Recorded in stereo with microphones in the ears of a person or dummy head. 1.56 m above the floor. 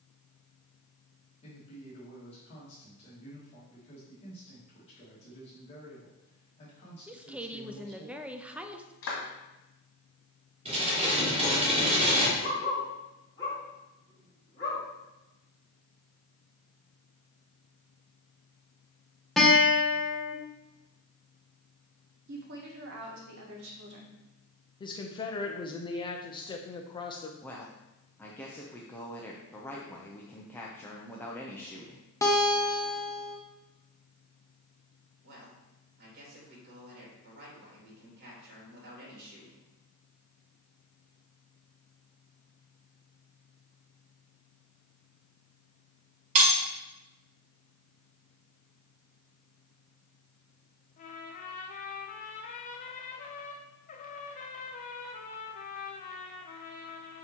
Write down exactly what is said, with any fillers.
In the B eta will is constant and uniform because the instinct which guides it is invariable, and Miss constantly Katy was in scalable the whole. very highest. He pointed her out to the other children. His confederate was in the act of stepping across the. Well, I guess if we go at it the right way, we can capture him without any shooting. Well, I guess if we go at it the right way, we can capture him without any shooting.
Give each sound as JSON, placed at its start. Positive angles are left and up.
{"t": 1.4, "sound": "a man speaking", "side_deg": 30, "distance_m": 2.5}
{"t": 7.1, "sound": "a woman speaking", "side_deg": -5, "distance_m": 0.5}
{"t": 9.0, "sound": "a clap", "side_deg": 65, "distance_m": 1.7}
{"t": 10.7, "sound": "dishes clattering", "side_deg": -30, "distance_m": 2.5}
{"t": 12.4, "sound": "a dog barking", "side_deg": 20, "distance_m": 3.0}
{"t": 19.4, "sound": "a guitar", "side_deg": 0, "distance_m": 1.0}
{"t": 22.3, "sound": "a woman speaking", "side_deg": -65, "distance_m": 1.3}
{"t": 24.8, "sound": "a woman speaking", "side_deg": 20, "distance_m": 0.5}
{"t": 27.4, "sound": "a man speaking", "side_deg": 10, "distance_m": 0.6}
{"t": 32.2, "sound": "a guitar", "side_deg": 15, "distance_m": 0.7}
{"t": 35.2, "sound": "a man speaking", "side_deg": -55, "distance_m": 2.5}
{"t": 46.4, "sound": "breaking glass", "side_deg": -35, "distance_m": 2.0}
{"t": 51.0, "sound": "a trumpet", "side_deg": 40, "distance_m": 0.7}